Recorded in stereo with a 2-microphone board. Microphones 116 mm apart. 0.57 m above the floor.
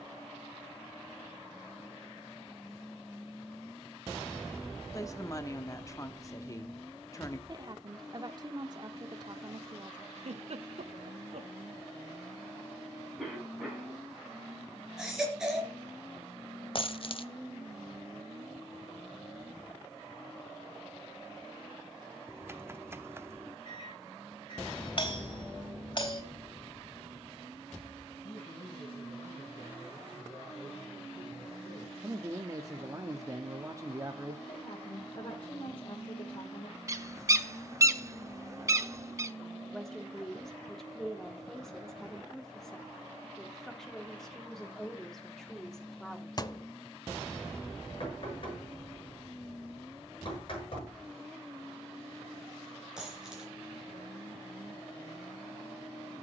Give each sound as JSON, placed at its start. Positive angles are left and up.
{"t": 4.9, "sound": "a woman speaking", "side_deg": 30, "distance_m": 0.9}
{"t": 7.5, "sound": "a woman speaking", "side_deg": -35, "distance_m": 1.0}
{"t": 10.2, "sound": "a giggle", "side_deg": -65, "distance_m": 0.8}
{"t": 13.2, "sound": "a cough", "side_deg": 0, "distance_m": 5.0}
{"t": 15.0, "sound": "a baby crying", "side_deg": -5, "distance_m": 3.5}
{"t": 16.8, "sound": "a dropped coin", "side_deg": 50, "distance_m": 0.6}
{"t": 22.3, "sound": "typing on a keyboard", "side_deg": -20, "distance_m": 0.8}
{"t": 23.6, "sound": "a microwave", "side_deg": 40, "distance_m": 6.0}
{"t": 25.0, "sound": "a doorbell", "side_deg": 50, "distance_m": 3.5}
{"t": 28.2, "sound": "a man speaking", "side_deg": 50, "distance_m": 6.0}
{"t": 32.0, "sound": "a man speaking", "side_deg": -30, "distance_m": 0.8}
{"t": 34.5, "sound": "a woman speaking", "side_deg": 50, "distance_m": 2.0}
{"t": 36.9, "sound": "a bird", "side_deg": -25, "distance_m": 0.8}
{"t": 39.7, "sound": "a woman speaking", "side_deg": 5, "distance_m": 1.5}
{"t": 46.4, "sound": "a thud", "side_deg": 35, "distance_m": 0.5}
{"t": 48.0, "sound": "knocking", "side_deg": 45, "distance_m": 6.5}
{"t": 53.0, "sound": "a dropped coin", "side_deg": -5, "distance_m": 4.0}